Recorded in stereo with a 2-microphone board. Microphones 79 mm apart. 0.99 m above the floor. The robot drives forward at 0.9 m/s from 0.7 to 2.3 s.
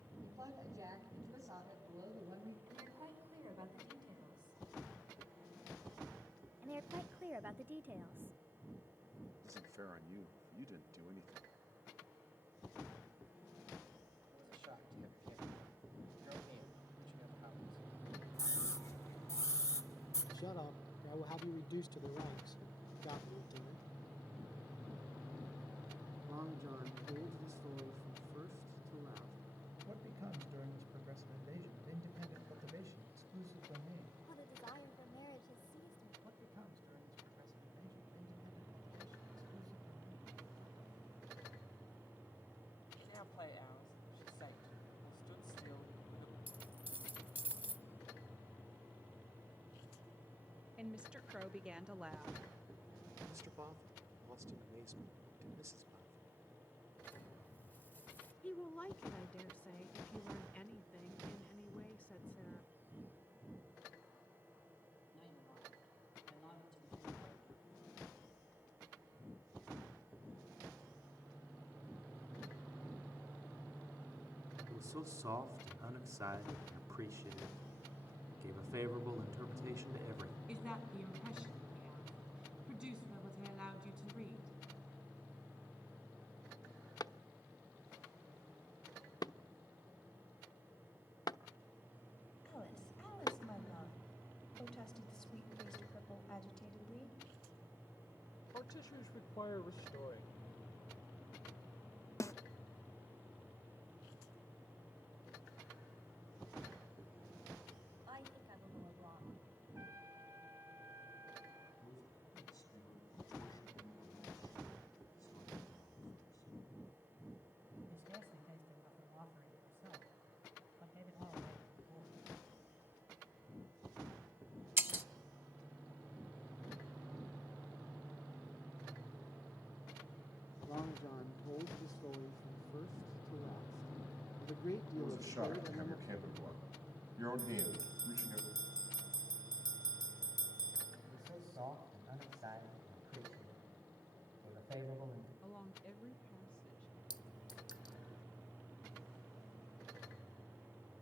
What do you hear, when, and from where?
0.2 s a woman speaking: 45° right (ahead or behind), 8.5 m; by 2.6 s 50° right (ahead or behind), 7.5 m
2.7 s a woman speaking: 70° right (ahead or behind), 8.5 m
6.6 s a woman speaking: 25° right (ahead or behind), 0.7 m
9.4 s a man speaking: 40° right (ahead or behind), 1.2 m
14.3 s a man speaking: 80° right, 6 m
18.3 s a scream: 40° left (ahead or behind), 3.5 m
20.3 s a man speaking: 60° left (ahead or behind), 0.6 m
26.3 s a man speaking: 40° right (ahead or behind), 2.5 m
29.9 s a man speaking: 45° right (ahead or behind), 4.5 m
34.2 s a woman speaking: 60° left (ahead or behind), 1.1 m
36.2 s a man speaking: 55° right (ahead or behind), 6 m
43.0 s a woman speaking: 60° left (ahead or behind), 1.7 m
46.5 s a dropped coin: 25° right (ahead or behind), 1.3 m
50.8 s a woman speaking: 15° right (ahead or behind), 0.7 m
53.3 s a man speaking: 35° right (ahead or behind), 1.0 m
57.0 s an explosion: 25° left (ahead or behind), 2 m
58.4 s a woman speaking: 15° left (ahead or behind), 0.6 m
65.1 s a man speaking: 5° left (ahead or behind), 8 m
74.7 s a man speaking: 45° right (ahead or behind), 3 m
80.5 s a woman speaking: 10° right (ahead or behind), 8 m
87.0 s a clap: 55° left (ahead or behind), 0.9 m
92.5 s a woman speaking: 10° left (ahead or behind), 6 m
98.5 s a woman speaking: 55° left (ahead or behind), 0.7 m
102.2 s a snare drum: 40° left (ahead or behind), 0.5 m
108.1 s a woman speaking: 65° right (ahead or behind), 7 m
109.8 s a trumpet: 45° right (ahead or behind), 4.5 m
111.8 s a man speaking: 45° left (ahead or behind), 9 m
117.9 s a man speaking: 25° right (ahead or behind), 4.5 m
124.8 s breaking glass: 30° right (ahead or behind), 1.3 m
130.7 s a man speaking: 40° left (ahead or behind), 1.0 m
135.0 s a man speaking: 45° right (ahead or behind), 7 m
137.4 s a bell: 50° left (ahead or behind), 4.5 m
141.1 s a man speaking: 55° right (ahead or behind), 5.5 m
145.4 s a woman speaking: 15° left (ahead or behind), 1.1 m
147.1 s a clink: 60° left (ahead or behind), 1.4 m